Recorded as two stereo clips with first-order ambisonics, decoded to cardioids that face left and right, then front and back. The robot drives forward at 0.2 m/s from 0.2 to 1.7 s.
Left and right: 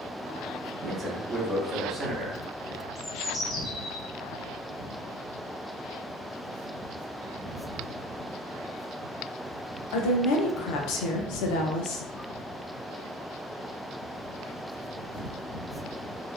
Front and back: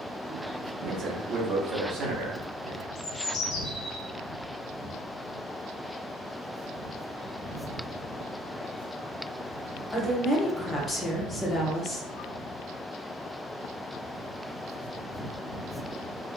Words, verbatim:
means I would vote for their senator. Are there many crabs here? Said Alice.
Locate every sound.
0.8 s a man speaking: 150° right, 0.7 m; by 2.9 s 160° right, 0.8 m
3.0 s a bird: 15° left, 0.7 m
9.9 s a woman speaking: 80° left, 0.6 m